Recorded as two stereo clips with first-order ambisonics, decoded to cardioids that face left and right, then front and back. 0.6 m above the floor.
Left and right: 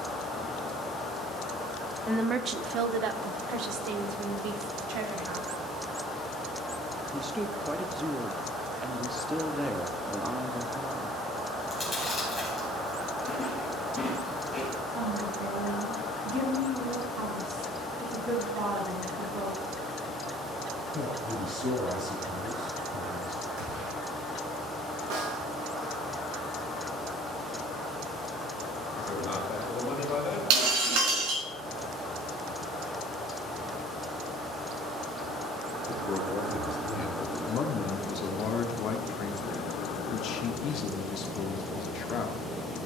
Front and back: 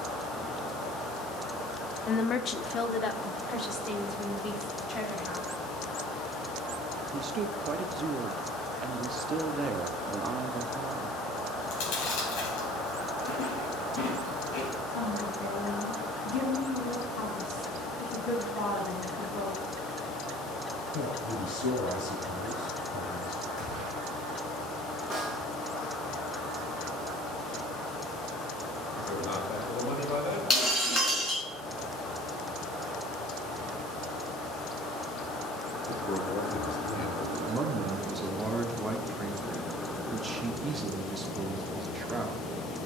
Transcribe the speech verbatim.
And the merchant filled it up with precious things from the beast's treasure house. He stood quite absorbed, and was still there when I went home. Oh, my darling, give me your promise. It's a good father and a good. Well, pretty sore, I suppose. You're not that little money by that? Among them was a large white trinket, which she easily disposed as a shroud.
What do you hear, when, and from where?
2.1 s a woman speaking: 5° right, 0.6 m; by 5.5 s 70° right, 3 m
7.1 s a woman speaking: 165° right, 0.7 m
11.6 s chewing: straight ahead, 4 m
14.9 s a woman speaking: 35° right, 5.5 m
20.9 s a man speaking: 25° right, 2.5 m
23.6 s a gunshot: 50° right, 7 m
25.1 s a snare drum: 80° right, 4.5 m
29.0 s a man speaking: 35° left, 3.5 m
30.5 s breaking glass: 70° right, 4.5 m
35.9 s a man speaking: 35° left, 2.5 m
37.5 s a man speaking: 100° left, 1.4 m